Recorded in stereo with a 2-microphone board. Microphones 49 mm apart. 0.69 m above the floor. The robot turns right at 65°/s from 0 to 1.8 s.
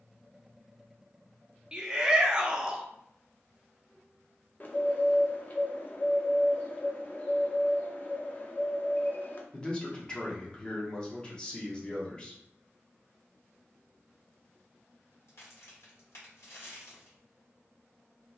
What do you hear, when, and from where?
1.7 s a shout: 20° right (ahead or behind), 0.7 m; by 2.9 s 15° right (ahead or behind), 0.7 m
4.6 s a bird: 40° left (ahead or behind), 0.6 m
9.5 s a man speaking: 20° left (ahead or behind), 1.2 m
15.3 s a crack: 70° left (ahead or behind), 1.7 m